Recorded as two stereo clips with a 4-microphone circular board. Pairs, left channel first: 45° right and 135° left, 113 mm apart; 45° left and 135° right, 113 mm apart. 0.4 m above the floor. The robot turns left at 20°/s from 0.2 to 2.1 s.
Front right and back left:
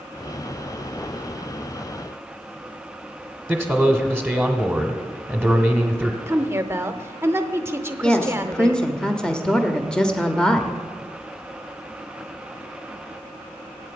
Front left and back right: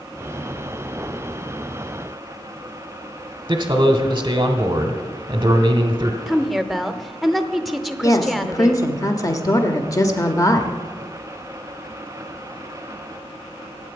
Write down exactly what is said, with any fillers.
Six fellows are to stay on board, and the remaining thirty... Come here, Belle, and let me teach you Christianity. Yes, Prince and Kansai's daughter have just gone by.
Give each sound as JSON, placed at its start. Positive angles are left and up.
{"t": 3.5, "sound": "a man speaking", "azimuth_deg": -130, "distance_m": 1.2}
{"t": 6.3, "sound": "a woman speaking", "azimuth_deg": 135, "distance_m": 0.9}
{"t": 8.0, "sound": "a woman speaking", "azimuth_deg": 30, "distance_m": 1.1}